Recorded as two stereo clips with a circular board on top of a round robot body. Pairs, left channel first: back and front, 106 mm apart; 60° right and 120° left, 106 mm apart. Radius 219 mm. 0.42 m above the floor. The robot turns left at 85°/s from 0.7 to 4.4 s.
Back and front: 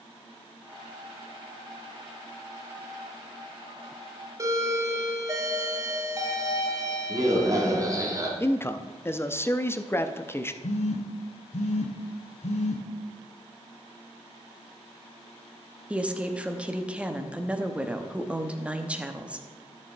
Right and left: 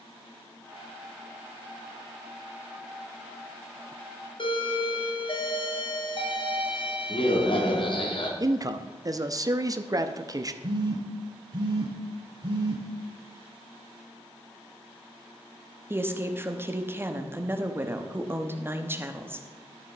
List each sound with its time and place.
4.4 s a doorbell: 50° right, 2 m
8.4 s a man speaking: 130° left, 0.9 m
10.6 s a phone buzzing: 170° left, 1.7 m
15.9 s a woman speaking: 70° left, 1.3 m